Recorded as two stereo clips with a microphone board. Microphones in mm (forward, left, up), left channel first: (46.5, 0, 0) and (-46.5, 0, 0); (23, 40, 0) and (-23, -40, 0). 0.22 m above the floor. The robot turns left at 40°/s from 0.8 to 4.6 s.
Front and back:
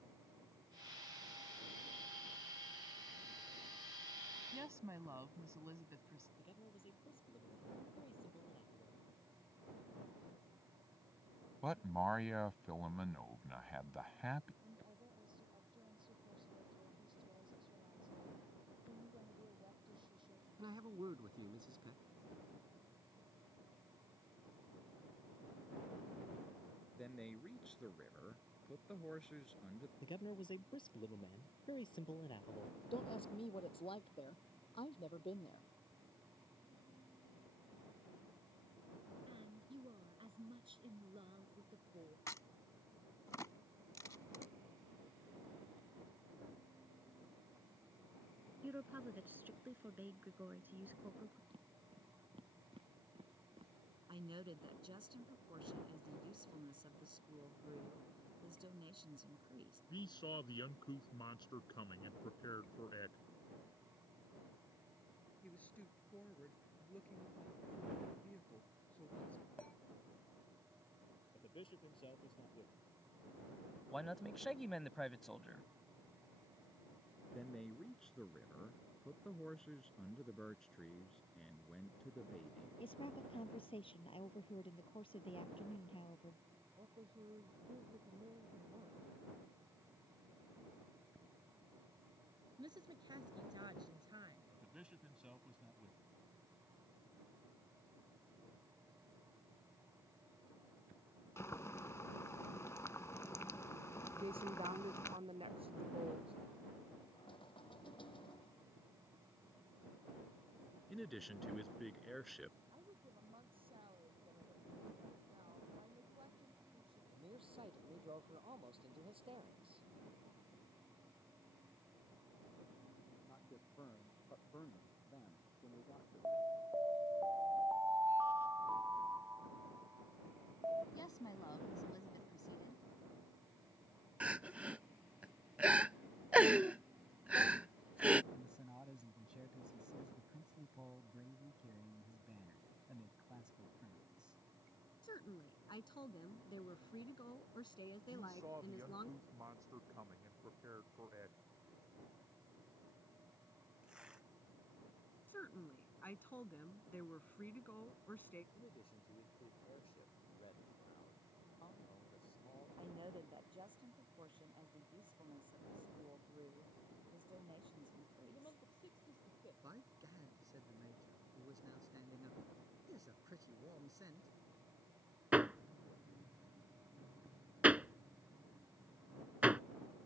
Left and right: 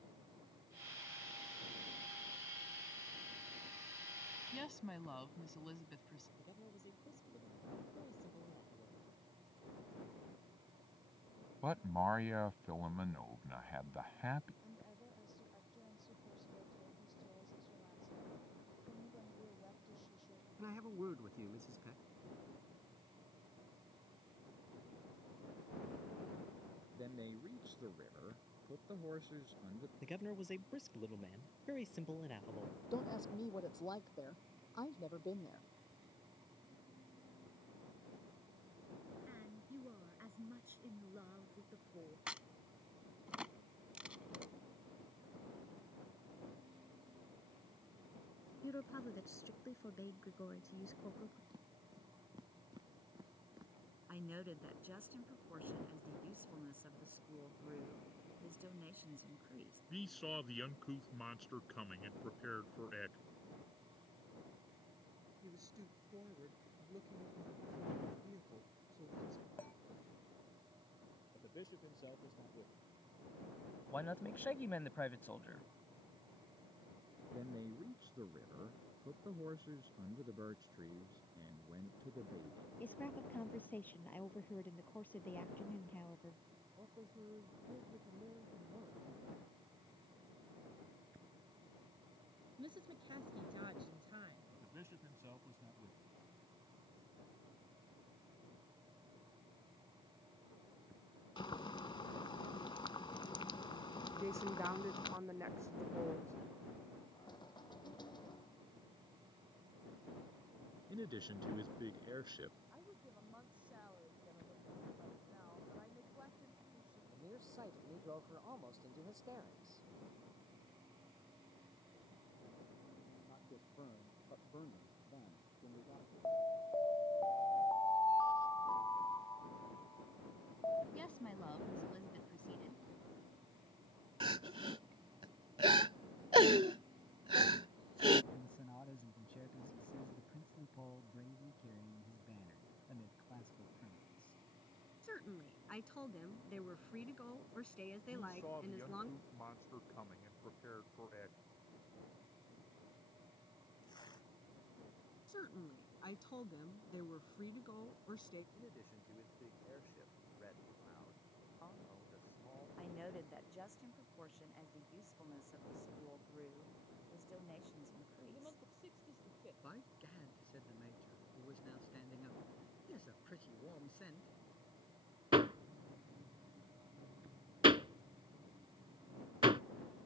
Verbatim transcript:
Yes, my love, Miss Elizabeth proceeded. The governor was a brisk little man, very simple and affable. But Marya Philimonovna had the happy... Can I have a word with you, Missus Peck? Then they reached the river, put the horses under... The governor was a brisk little man, very simple and affable. Don't ask me what it's like there. I've never been there. And you are as much in love with the fort. Fyodor Pavlovich strictly forbade Grigory to use corporal... I noted that just in proportion as the usefulness of the school grew, his donations increased. He saw the uncouth monster coming and prepared for action. He was stooped forward, looking into the vehicle for answer. But the bishop himself was not with him. Why not make Shaggy Man the private soldier? Then they reached the river, put the horses under the birch trees, and went to the bathing. A scrap of conversation I overheard in the course of the afternoon, however. Officers give with American mark. Missus McCaskey dodged in time. The bishop himself was not with him. Jason bounded upon the necks of the bulls. In addition to his big airship, I would give a month's salary to get a look at it now, but I neglected to... The mere sight of me drove her almost into hysterics. Not just burn, but burn them, then, when we got there. Yes, my love, Miss Elizabeth proceeded. In the sonatas and concertos he sees the princely Pole bravely carrying his banner amid classical praise. Certainly. I told him they were free to go or stay as they liked. He saw the uncouth monster coming and prepared for action. Certainly. I told them they were free to go or stay. In addition to his big airship, Red Cloud, Arno, the small... I noted that just in proportion as the usefulness of the school grew, his donations increased. The month of six is the fifth. By gad, said the major, who was now standing up. There's a pretty warm scent.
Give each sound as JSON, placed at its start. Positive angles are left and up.
{"t": 4.5, "sound": "a woman speaking", "azimuth_deg": 150}
{"t": 6.4, "sound": "a man speaking", "azimuth_deg": 15}
{"t": 11.6, "sound": "a man speaking", "azimuth_deg": -110}
{"t": 14.6, "sound": "a woman speaking", "azimuth_deg": 150}
{"t": 20.6, "sound": "a man speaking", "azimuth_deg": -170}
{"t": 27.0, "sound": "a man speaking", "azimuth_deg": -80}
{"t": 30.0, "sound": "a man speaking", "azimuth_deg": -30}
{"t": 32.9, "sound": "a woman speaking", "azimuth_deg": 15}
{"t": 39.3, "sound": "a woman speaking", "azimuth_deg": 180}
{"t": 42.3, "sound": "a crack", "azimuth_deg": -45}
{"t": 48.6, "sound": "a woman speaking", "azimuth_deg": 115}
{"t": 51.5, "sound": "footsteps", "azimuth_deg": -160}
{"t": 54.1, "sound": "a woman speaking", "azimuth_deg": 175}
{"t": 59.9, "sound": "a man speaking", "azimuth_deg": -25}
{"t": 65.4, "sound": "a woman speaking", "azimuth_deg": -75}
{"t": 69.6, "sound": "a clink", "azimuth_deg": 45}
{"t": 71.3, "sound": "a man speaking", "azimuth_deg": 15}
{"t": 73.9, "sound": "a man speaking", "azimuth_deg": 80}
{"t": 77.3, "sound": "a man speaking", "azimuth_deg": -85}
{"t": 82.8, "sound": "a woman speaking", "azimuth_deg": -10}
{"t": 86.8, "sound": "a man speaking", "azimuth_deg": -160}
{"t": 92.6, "sound": "a woman speaking", "azimuth_deg": -145}
{"t": 94.5, "sound": "a man speaking", "azimuth_deg": -110}
{"t": 101.4, "sound": "boiling", "azimuth_deg": 55}
{"t": 104.2, "sound": "a woman speaking", "azimuth_deg": 180}
{"t": 107.1, "sound": "knocking", "azimuth_deg": 25}
{"t": 110.9, "sound": "a man speaking", "azimuth_deg": -90}
{"t": 112.7, "sound": "a woman speaking", "azimuth_deg": 165}
{"t": 117.1, "sound": "a man speaking", "azimuth_deg": -170}
{"t": 123.3, "sound": "a man speaking", "azimuth_deg": 55}
{"t": 126.2, "sound": "an alarm", "azimuth_deg": 115}
{"t": 130.9, "sound": "a woman speaking", "azimuth_deg": -10}
{"t": 134.2, "sound": "crying", "azimuth_deg": -105}
{"t": 138.3, "sound": "a man speaking", "azimuth_deg": 115}
{"t": 145.0, "sound": "a woman speaking", "azimuth_deg": -15}
{"t": 148.1, "sound": "a man speaking", "azimuth_deg": 125}
{"t": 153.8, "sound": "tearing paper", "azimuth_deg": 100}
{"t": 155.3, "sound": "a woman speaking", "azimuth_deg": 65}
{"t": 158.5, "sound": "a man speaking", "azimuth_deg": -5}
{"t": 162.8, "sound": "a woman speaking", "azimuth_deg": 150}
{"t": 168.3, "sound": "a woman speaking", "azimuth_deg": -35}
{"t": 169.6, "sound": "a man speaking", "azimuth_deg": 135}
{"t": 175.3, "sound": "hammering", "azimuth_deg": -105}